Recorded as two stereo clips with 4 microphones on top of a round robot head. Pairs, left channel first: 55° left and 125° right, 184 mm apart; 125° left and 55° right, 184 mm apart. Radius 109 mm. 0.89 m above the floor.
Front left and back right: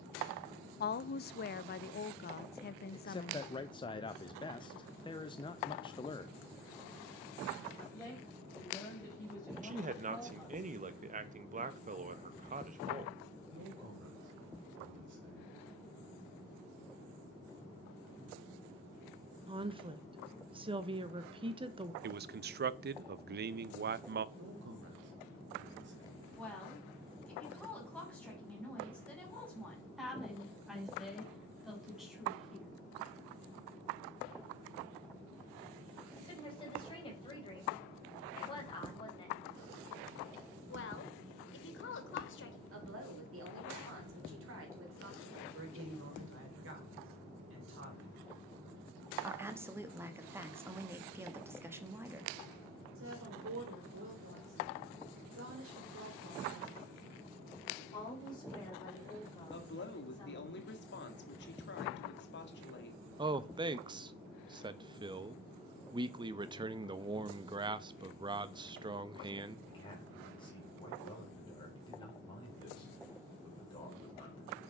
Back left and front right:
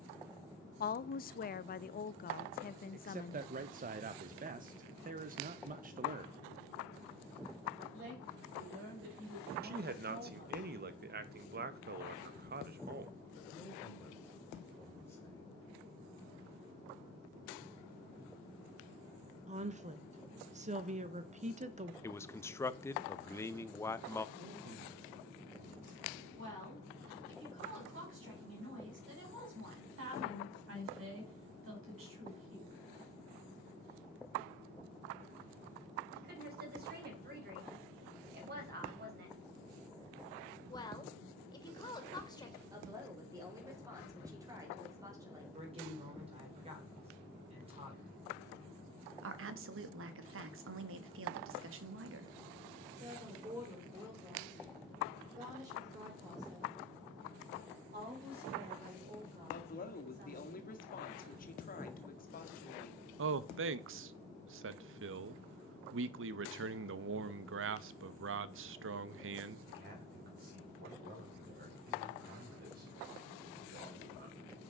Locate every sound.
0.8 s a woman speaking: 90° left, 0.7 m
2.9 s a man speaking: 10° right, 0.6 m
7.8 s a woman speaking: 30° right, 5.5 m
9.6 s a man speaking: 80° right, 1.1 m
13.5 s a man speaking: 155° right, 3 m
19.5 s a woman speaking: 80° right, 1.1 m
22.0 s a man speaking: 155° right, 0.6 m
24.4 s a man speaking: 100° right, 2.5 m
26.4 s a woman speaking: 30° right, 6.5 m
30.0 s a woman speaking: 40° right, 5.5 m
36.1 s a woman speaking: 15° right, 5 m
40.7 s a woman speaking: 60° left, 2.5 m
42.7 s a woman speaking: 125° right, 3.5 m
45.5 s a man speaking: 115° right, 4 m
49.2 s a woman speaking: 50° right, 1.3 m
53.0 s a woman speaking: 125° right, 3 m
57.9 s a woman speaking: 15° right, 5 m
59.5 s a woman speaking: 85° left, 1.7 m
63.2 s a man speaking: 60° right, 0.7 m
69.7 s a man speaking: 15° right, 4.5 m